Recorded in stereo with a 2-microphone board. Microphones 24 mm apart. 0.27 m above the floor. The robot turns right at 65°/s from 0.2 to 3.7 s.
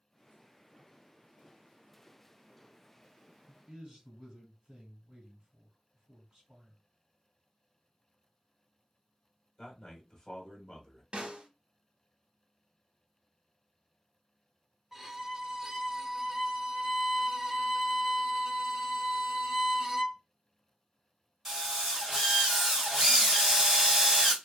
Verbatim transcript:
Is the withered thing waiting for before expiring? That night, the father and mother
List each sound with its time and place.
3.5 s a man speaking: 25° right (ahead or behind), 1.5 m; by 6.8 s 30° right (ahead or behind), 1.5 m
9.6 s a man speaking: 25° left (ahead or behind), 1.2 m
11.1 s a snare drum: 45° right (ahead or behind), 0.6 m
14.9 s a violin: 10° right (ahead or behind), 0.5 m
21.4 s a drill: centre (ahead or behind), 1.8 m